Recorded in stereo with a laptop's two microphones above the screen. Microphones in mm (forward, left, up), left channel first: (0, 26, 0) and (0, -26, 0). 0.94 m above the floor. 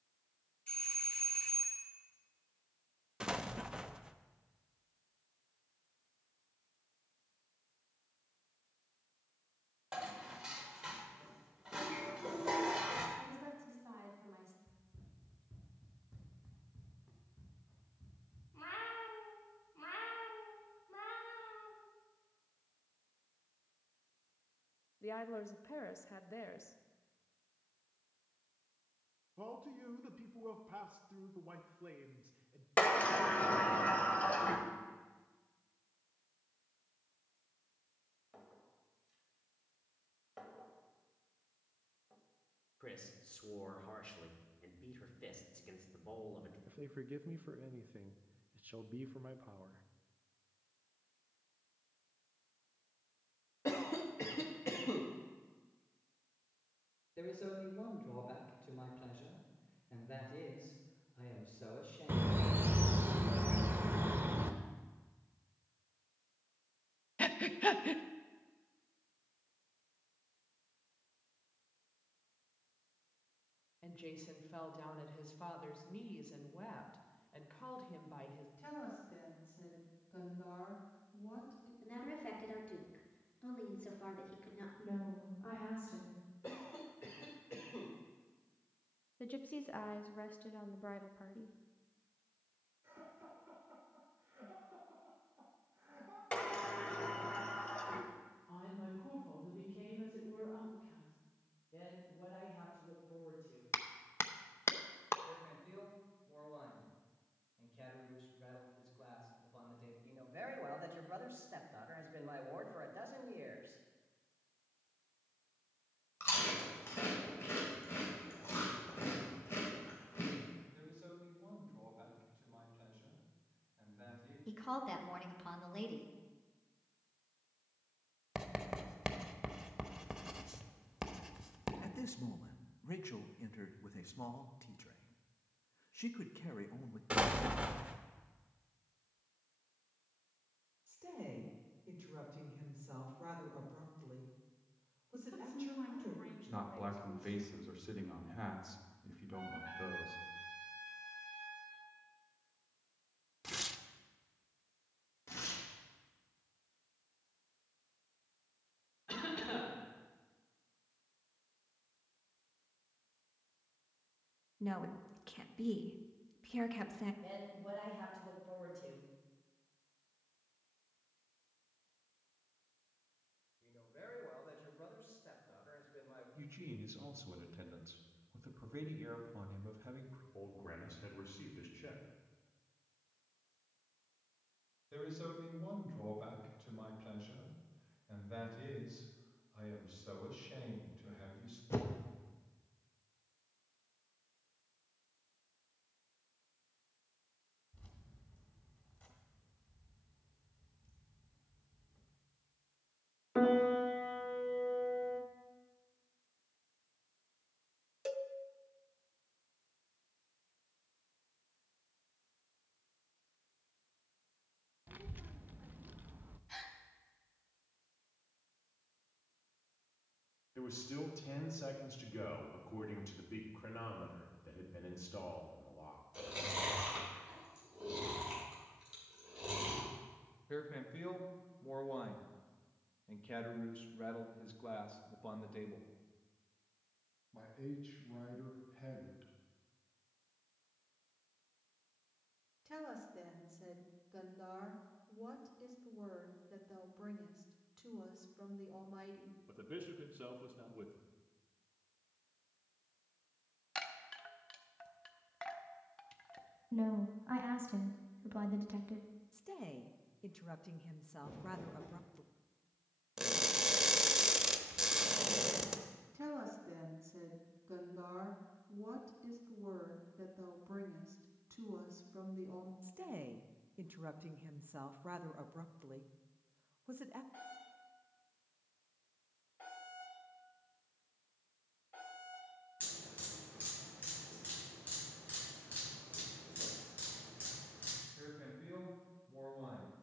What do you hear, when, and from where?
0.7 s a doorbell: 25° left (ahead or behind), 1.4 m
3.2 s an explosion: 15° right (ahead or behind), 0.5 m
9.9 s dishes clattering: 15° right (ahead or behind), 2.5 m
13.2 s a woman speaking: 55° right (ahead or behind), 2.5 m
14.7 s running footsteps: 35° right (ahead or behind), 4.5 m; by 18.4 s 30° left (ahead or behind), 6 m
18.5 s a cat meowing: 70° left (ahead or behind), 2.0 m
25.0 s a woman speaking: 60° left (ahead or behind), 0.6 m
29.4 s a man speaking: 30° right (ahead or behind), 0.5 m
32.8 s a sliding door: 30° left (ahead or behind), 1.6 m
38.3 s a clink: 5° right (ahead or behind), 2.5 m
42.8 s a man speaking: 25° left (ahead or behind), 2 m
46.7 s a man speaking: 35° right (ahead or behind), 0.6 m
53.6 s a cough: 70° left (ahead or behind), 1.7 m
57.2 s a man speaking: 35° left (ahead or behind), 3 m
62.1 s a bird: 45° right (ahead or behind), 0.6 m
67.2 s breathing: 30° left (ahead or behind), 0.5 m
73.8 s a woman speaking: 20° left (ahead or behind), 1.1 m
78.6 s a woman speaking: 50° left (ahead or behind), 3 m
81.8 s a woman speaking: 30° left (ahead or behind), 2.5 m
84.8 s a woman speaking: 45° left (ahead or behind), 3 m
86.4 s a cough: 60° left (ahead or behind), 3 m
89.2 s a woman speaking: 30° left (ahead or behind), 0.6 m
92.8 s laughter: 55° right (ahead or behind), 3.5 m
96.3 s a sliding door: 30° left (ahead or behind), 1.4 m
98.5 s a woman speaking: 40° left (ahead or behind), 4.5 m
101.7 s a woman speaking: 55° left (ahead or behind), 2.5 m
103.7 s a clap: 55° left (ahead or behind), 0.6 m
105.2 s a man speaking: 10° left (ahead or behind), 4.5 m
110.0 s a man speaking: 50° right (ahead or behind), 2 m
116.2 s chewing: 55° left (ahead or behind), 3.5 m
120.7 s a man speaking: 25° right (ahead or behind), 6.5 m
124.5 s a woman speaking: 10° left (ahead or behind), 1.9 m
128.3 s writing: 10° right (ahead or behind), 1.1 m
131.8 s a man speaking: 60° left (ahead or behind), 0.7 m
137.1 s an explosion: 25° right (ahead or behind), 0.9 m
140.9 s a woman speaking: 30° right (ahead or behind), 4 m
145.1 s a woman speaking: 50° left (ahead or behind), 1.5 m
146.5 s a man speaking: 5° right (ahead or behind), 2 m
149.3 s a trumpet: 25° right (ahead or behind), 5 m
153.4 s tearing paper: centre (ahead or behind), 0.6 m
155.3 s tearing paper: 65° left (ahead or behind), 1.4 m
159.1 s a cough: 40° left (ahead or behind), 2.5 m
164.6 s a woman speaking: centre (ahead or behind), 1.2 m
167.2 s a woman speaking: centre (ahead or behind), 4 m
173.6 s a man speaking: 50° left (ahead or behind), 3 m
176.3 s a man speaking: 60° right (ahead or behind), 1.5 m
180.3 s a man speaking: 75° left (ahead or behind), 2.5 m
184.9 s a man speaking: 10° right (ahead or behind), 4 m
191.7 s a whoosh: 55° left (ahead or behind), 0.9 m
197.7 s keys jangling: 35° left (ahead or behind), 1.5 m
203.3 s a piano: 10° left (ahead or behind), 1.5 m
208.1 s a cowbell: 10° right (ahead or behind), 0.5 m
214.9 s a child speaking: 35° right (ahead or behind), 0.5 m
216.5 s a gasp: 5° left (ahead or behind), 0.9 m
220.6 s a man speaking: 65° left (ahead or behind), 1.8 m
226.1 s chewing: 15° right (ahead or behind), 5.5 m
230.5 s a man speaking: 25° left (ahead or behind), 1.5 m
237.3 s a man speaking: 15° left (ahead or behind), 1.2 m
242.7 s a woman speaking: 5° right (ahead or behind), 2.5 m
249.5 s a man speaking: 30° right (ahead or behind), 1.0 m
253.8 s a chime: 15° left (ahead or behind), 0.7 m
256.7 s a woman speaking: 45° right (ahead or behind), 1.0 m
259.3 s a woman speaking: 10° left (ahead or behind), 0.9 m
261.2 s crumpling: 45° left (ahead or behind), 5.5 m
263.2 s crushing: 10° right (ahead or behind), 0.6 m
266.1 s a woman speaking: 65° right (ahead or behind), 1.8 m
272.8 s a woman speaking: 40° right (ahead or behind), 0.7 m
277.3 s a doorbell: 40° left (ahead or behind), 5.5 m
282.8 s dripping: 35° left (ahead or behind), 6.5 m
288.1 s a man speaking: 25° right (ahead or behind), 6 m